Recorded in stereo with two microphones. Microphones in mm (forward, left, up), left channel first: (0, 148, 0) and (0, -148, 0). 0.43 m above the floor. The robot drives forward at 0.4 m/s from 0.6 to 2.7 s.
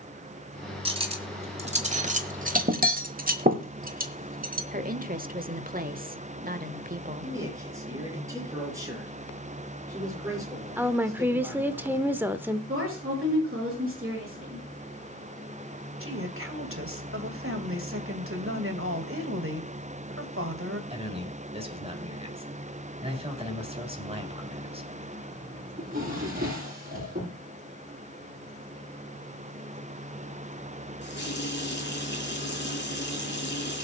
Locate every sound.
0.8 s cutlery clinking: 20° right (ahead or behind), 1.9 m; by 4.6 s 30° right (ahead or behind), 1.2 m
4.7 s a woman speaking: 30° right (ahead or behind), 1.1 m
7.2 s a man speaking: 10° right (ahead or behind), 7 m
10.8 s a woman speaking: 5° right (ahead or behind), 0.9 m
12.7 s a woman speaking: 30° right (ahead or behind), 6 m
16.0 s a woman speaking: 45° right (ahead or behind), 2.5 m
20.9 s a man speaking: 20° right (ahead or behind), 3.5 m
25.8 s a drawer: 30° right (ahead or behind), 6.5 m
31.0 s a running tap: 35° left (ahead or behind), 3.5 m